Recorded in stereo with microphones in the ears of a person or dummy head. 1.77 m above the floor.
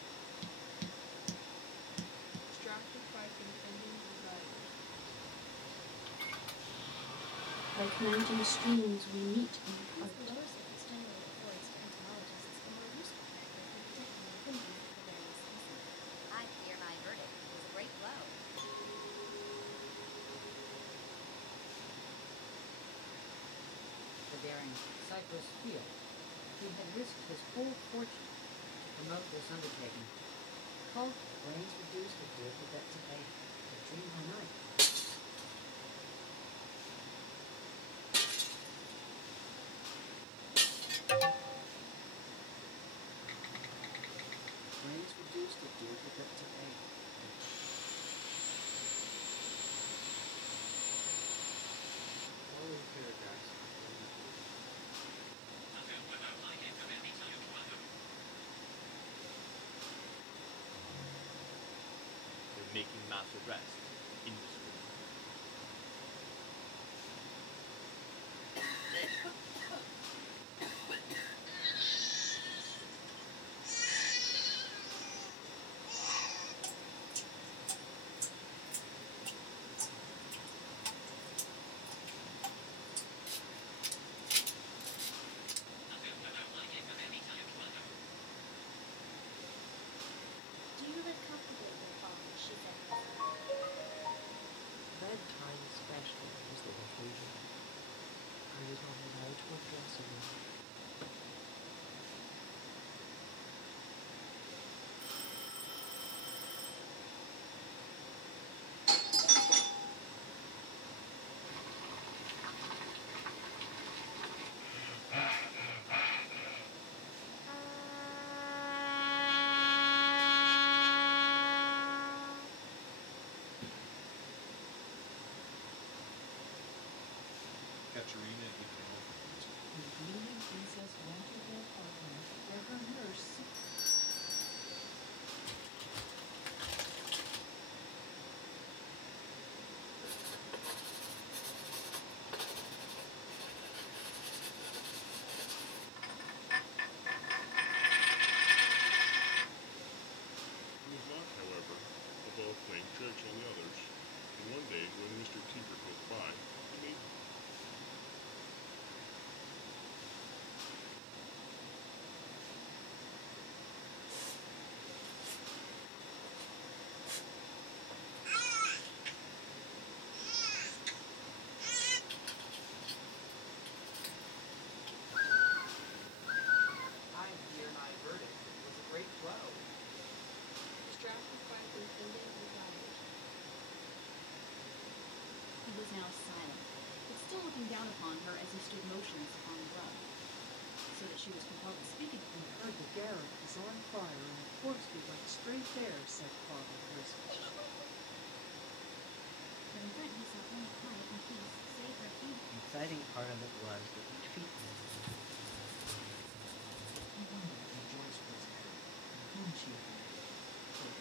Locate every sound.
0.4 s tapping: 50° right (ahead or behind), 0.6 m
2.5 s a woman speaking: 45° left (ahead or behind), 1.0 m
4.9 s a microwave: 15° left (ahead or behind), 1.6 m
7.8 s a woman speaking: 20° right (ahead or behind), 1.0 m
9.9 s a woman speaking: 55° left (ahead or behind), 0.8 m
16.3 s a woman speaking: 60° left (ahead or behind), 0.5 m
18.6 s a clink: 35° left (ahead or behind), 1.0 m
24.3 s a man speaking: 50° left (ahead or behind), 0.5 m
31.2 s a man speaking: 20° left (ahead or behind), 1.7 m
34.8 s breaking glass: 15° right (ahead or behind), 1.2 m
41.1 s an alarm: 55° left (ahead or behind), 1.0 m
43.2 s typing on a keyboard: 20° left (ahead or behind), 2.5 m
44.6 s a man speaking: 60° right (ahead or behind), 1.0 m
47.4 s sawing: 30° left (ahead or behind), 0.5 m
52.4 s a man speaking: 55° right (ahead or behind), 1.0 m
55.7 s whispering: 50° right (ahead or behind), 1.1 m
60.7 s a ringtone: 15° left (ahead or behind), 1.8 m
62.6 s a man speaking: 5° right (ahead or behind), 0.6 m
68.5 s a cough: 30° left (ahead or behind), 0.8 m
71.5 s a baby crying: 20° left (ahead or behind), 0.9 m
76.6 s dripping: 35° right (ahead or behind), 1.5 m
83.3 s a camera shutter: 15° right (ahead or behind), 1.7 m
85.9 s whispering: 35° left (ahead or behind), 0.7 m
90.8 s a woman speaking: 65° right (ahead or behind), 1.1 m
92.9 s a ringtone: centre (ahead or behind), 1.3 m
94.9 s a woman speaking: 50° left (ahead or behind), 0.7 m
101.0 s a thud: 25° left (ahead or behind), 1.2 m
105.0 s a phone ringing: 40° right (ahead or behind), 1.0 m
108.9 s a doorbell: 60° right (ahead or behind), 1.0 m
111.5 s boiling: 55° right (ahead or behind), 1.0 m
114.6 s breathing: 20° left (ahead or behind), 0.7 m
117.5 s a trumpet: 20° left (ahead or behind), 0.7 m
123.6 s a thud: 35° right (ahead or behind), 2 m
127.9 s a man speaking: 60° right (ahead or behind), 1.3 m
129.7 s a woman speaking: 30° left (ahead or behind), 1.6 m
133.5 s a doorbell: 70° left (ahead or behind), 1.1 m
135.4 s a crack: 35° left (ahead or behind), 0.9 m
140.0 s writing: centre (ahead or behind), 2 m
146.0 s a dropped coin: 25° left (ahead or behind), 1.4 m
150.8 s a man speaking: 60° left (ahead or behind), 0.6 m
164.1 s a squeak: 20° right (ahead or behind), 0.8 m
168.2 s a baby crying: 45° right (ahead or behind), 0.8 m
172.1 s a squeak: 5° left (ahead or behind), 1.7 m
175.1 s a bird: 45° left (ahead or behind), 1.9 m
177.1 s a woman speaking: 20° left (ahead or behind), 1.7 m
180.9 s a woman speaking: 40° right (ahead or behind), 1.2 m
185.7 s a woman speaking: 35° left (ahead or behind), 1.1 m
192.3 s a woman speaking: 15° right (ahead or behind), 0.7 m
197.3 s a giggle: 30° left (ahead or behind), 1.3 m
199.7 s a woman speaking: 25° left (ahead or behind), 2 m
202.5 s a man speaking: centre (ahead or behind), 0.7 m
204.6 s writing: 55° right (ahead or behind), 0.8 m
207.2 s a man speaking: 25° left (ahead or behind), 1.9 m